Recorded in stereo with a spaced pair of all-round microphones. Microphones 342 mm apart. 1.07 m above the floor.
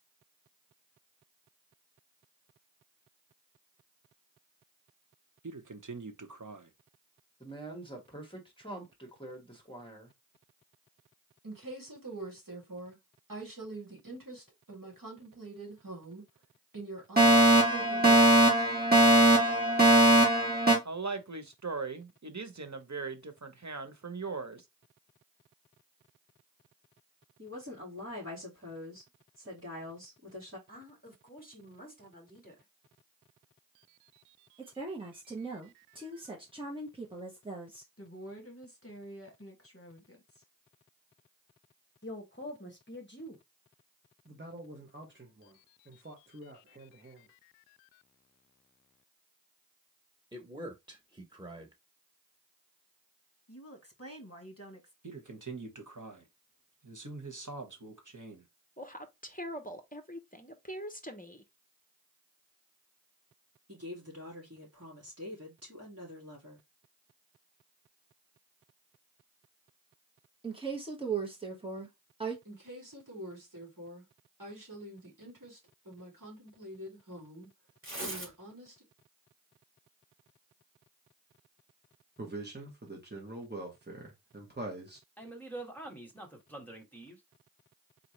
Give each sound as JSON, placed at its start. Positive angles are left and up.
{"t": 5.4, "sound": "a man speaking", "side_deg": -60, "distance_m": 0.7}
{"t": 7.4, "sound": "a man speaking", "side_deg": 15, "distance_m": 1.6}
{"t": 11.4, "sound": "a woman speaking", "side_deg": -70, "distance_m": 2.5}
{"t": 17.2, "sound": "a fire alarm", "side_deg": -25, "distance_m": 1.8}
{"t": 20.9, "sound": "a woman speaking", "side_deg": -55, "distance_m": 0.7}
{"t": 27.4, "sound": "a woman speaking", "side_deg": -40, "distance_m": 3.0}
{"t": 30.7, "sound": "a woman speaking", "side_deg": 25, "distance_m": 1.9}
{"t": 34.6, "sound": "a woman speaking", "side_deg": -15, "distance_m": 1.0}
{"t": 38.0, "sound": "a woman speaking", "side_deg": 40, "distance_m": 0.9}
{"t": 42.0, "sound": "a woman speaking", "side_deg": 35, "distance_m": 0.9}
{"t": 44.2, "sound": "a man speaking", "side_deg": -35, "distance_m": 0.9}
{"t": 50.3, "sound": "a man speaking", "side_deg": -15, "distance_m": 0.7}
{"t": 53.5, "sound": "a woman speaking", "side_deg": 45, "distance_m": 1.3}
{"t": 55.0, "sound": "a man speaking", "side_deg": -60, "distance_m": 1.2}
{"t": 58.8, "sound": "a woman speaking", "side_deg": 25, "distance_m": 0.8}
{"t": 63.7, "sound": "a woman speaking", "side_deg": -45, "distance_m": 2.5}
{"t": 70.4, "sound": "a woman speaking", "side_deg": -15, "distance_m": 1.5}
{"t": 72.5, "sound": "a woman speaking", "side_deg": -60, "distance_m": 2.5}
{"t": 77.8, "sound": "tearing paper", "side_deg": -35, "distance_m": 1.7}
{"t": 82.2, "sound": "a man speaking", "side_deg": -30, "distance_m": 1.1}
{"t": 85.2, "sound": "a man speaking", "side_deg": 5, "distance_m": 1.4}